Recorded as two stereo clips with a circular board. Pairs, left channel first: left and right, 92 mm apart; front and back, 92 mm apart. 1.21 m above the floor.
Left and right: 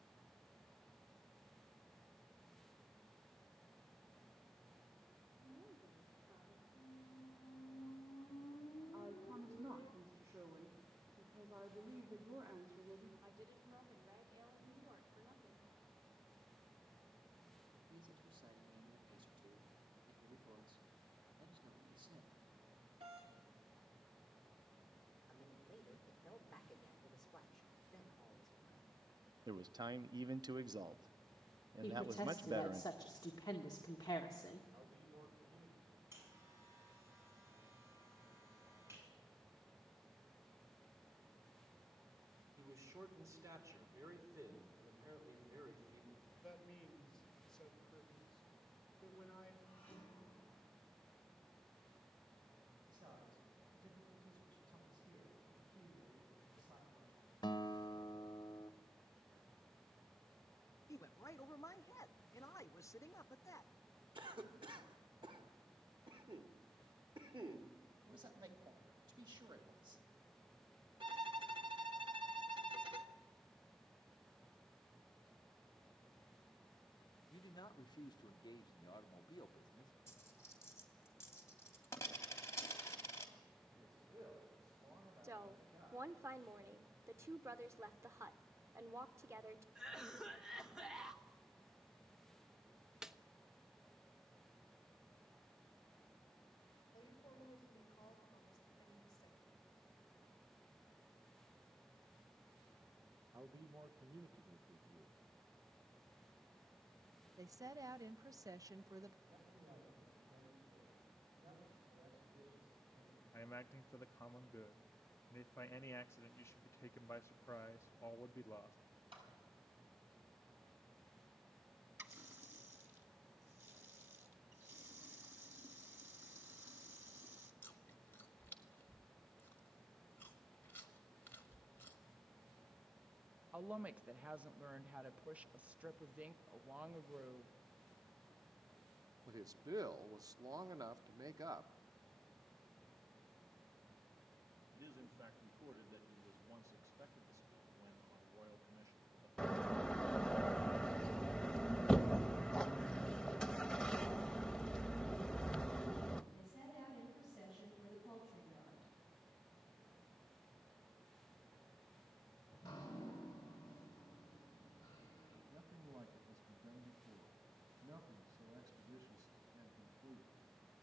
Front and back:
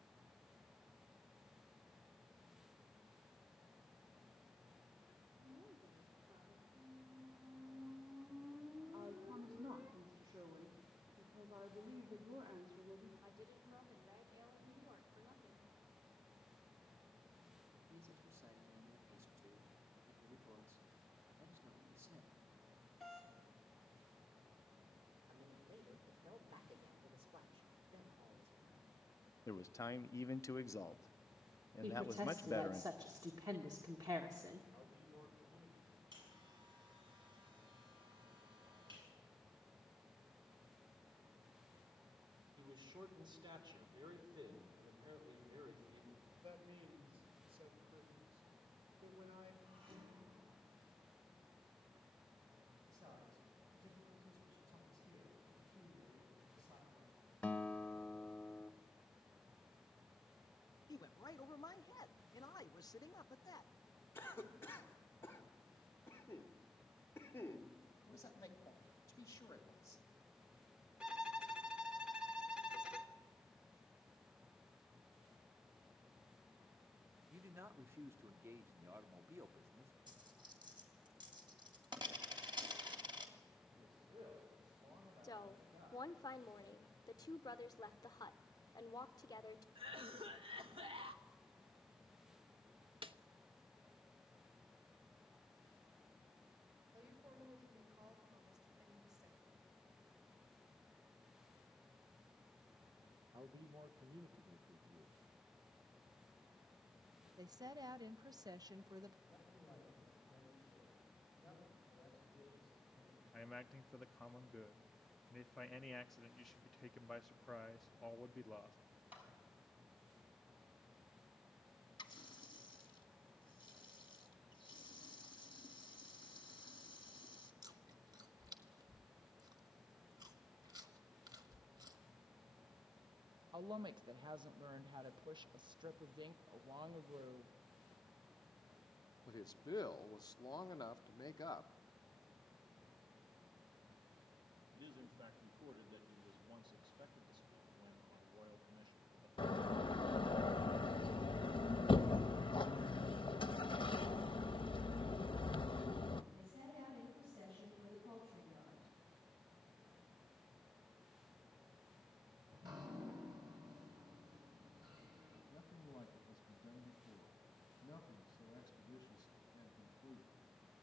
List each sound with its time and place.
5.4 s a woman speaking: 140° right, 3.5 m
6.8 s a squeak: 115° left, 0.6 m
8.9 s a woman speaking: 145° right, 2 m
13.2 s a woman speaking: 130° right, 3 m
17.9 s a man speaking: 120° right, 2 m
23.0 s a doorbell: 90° right, 4.5 m
25.3 s a man speaking: 175° left, 3.5 m
29.5 s a man speaking: 55° right, 0.5 m
31.8 s a woman speaking: 135° left, 1.8 m
34.7 s a man speaking: 110° right, 6 m
36.1 s a buzzer: 150° right, 8.5 m
42.6 s a man speaking: 145° right, 3.5 m
46.4 s a man speaking: 175° left, 4 m
49.6 s dishes clattering: 165° left, 10 m
52.9 s a man speaking: 130° right, 8 m
57.4 s a guitar: 75° left, 0.8 m
60.9 s a man speaking: 40° left, 0.5 m
64.2 s a cough: 65° right, 2.5 m
68.1 s a man speaking: 55° right, 3 m
71.0 s a violin: 100° right, 1.5 m
77.3 s a man speaking: 120° left, 0.9 m
80.1 s a dropped coin: 150° left, 3 m
83.7 s a man speaking: 140° right, 5 m
85.2 s a woman speaking: 35° right, 0.9 m
89.8 s a cough: 175° right, 1.8 m
93.0 s a snare drum: 175° right, 0.8 m
96.9 s a woman speaking: 135° left, 5.5 m
103.3 s a man speaking: 145° right, 0.9 m
107.4 s a woman speaking: 140° right, 0.6 m
109.3 s a man speaking: 80° right, 6 m
113.3 s a man speaking: 85° left, 0.5 m
119.1 s a clap: 110° right, 6.5 m
122.0 s a running tap: 30° right, 1.5 m
127.6 s chewing: 150° left, 1.6 m
133.5 s a woman speaking: 165° right, 0.7 m
139.3 s a man speaking: 45° right, 0.7 m
144.8 s a man speaking: 145° right, 1.9 m
149.4 s a door slam: 5° left, 0.7 m
156.3 s a woman speaking: straight behind, 9 m
162.5 s dripping: 140° left, 7.5 m
165.5 s a man speaking: 40° right, 1.8 m